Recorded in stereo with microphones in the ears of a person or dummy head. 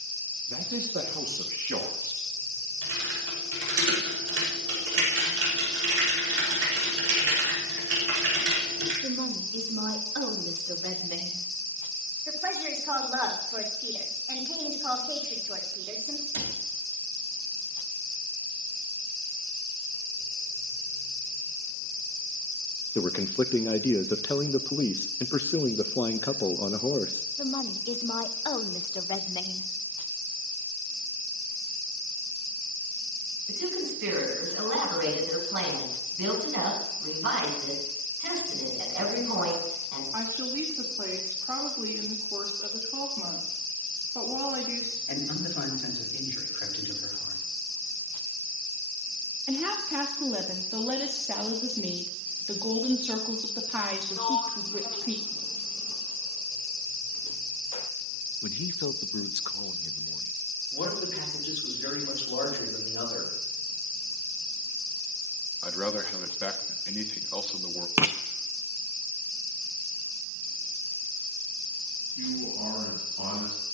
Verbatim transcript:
That is the House of Short. The money is my own, Mister Redmayne. The pleasure is called love towards Peter, and pain is called hatred towards Peter. There were conflicting ideas of telling the police and pursuing the flying couple on a horse. The money is my own, Mister Redmayne. The two conspirators elaborated their plans, built it up, revised it, tested it at every point, and I shall leave the place probably in the course of the twelve months. But while I do... An undefined sense of injury crept into her heart. At half past eleven, the lettuce salad was made. The golden circles of the pies were heaped with whipped cream. When he felt the birds calling in the morning, one of the packages was very much larger than the other. I'd rather have it back than anything else in the world. You are an honest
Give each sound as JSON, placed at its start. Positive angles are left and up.
{"t": 0.5, "sound": "a man speaking", "side_deg": -45, "distance_m": 1.6}
{"t": 2.8, "sound": "typing on a keyboard", "side_deg": -75, "distance_m": 7.0}
{"t": 9.0, "sound": "a woman speaking", "side_deg": -70, "distance_m": 2.5}
{"t": 12.3, "sound": "a woman speaking", "side_deg": -15, "distance_m": 2.5}
{"t": 16.3, "sound": "a cupboard door", "side_deg": -75, "distance_m": 4.0}
{"t": 22.9, "sound": "a man speaking", "side_deg": 20, "distance_m": 0.5}
{"t": 27.4, "sound": "a woman speaking", "side_deg": 25, "distance_m": 0.8}
{"t": 33.5, "sound": "a woman speaking", "side_deg": -65, "distance_m": 7.5}
{"t": 40.1, "sound": "a woman speaking", "side_deg": -15, "distance_m": 3.0}
{"t": 45.1, "sound": "a man speaking", "side_deg": 55, "distance_m": 5.0}
{"t": 49.5, "sound": "a woman speaking", "side_deg": -5, "distance_m": 1.2}
{"t": 54.2, "sound": "a sliding door", "side_deg": 35, "distance_m": 0.6}
{"t": 58.4, "sound": "a man speaking", "side_deg": 65, "distance_m": 0.5}
{"t": 60.7, "sound": "a man speaking", "side_deg": 55, "distance_m": 5.0}
{"t": 65.6, "sound": "a man speaking", "side_deg": 0, "distance_m": 1.4}
{"t": 68.0, "sound": "writing", "side_deg": -10, "distance_m": 0.9}
{"t": 72.2, "sound": "a man speaking", "side_deg": -80, "distance_m": 8.0}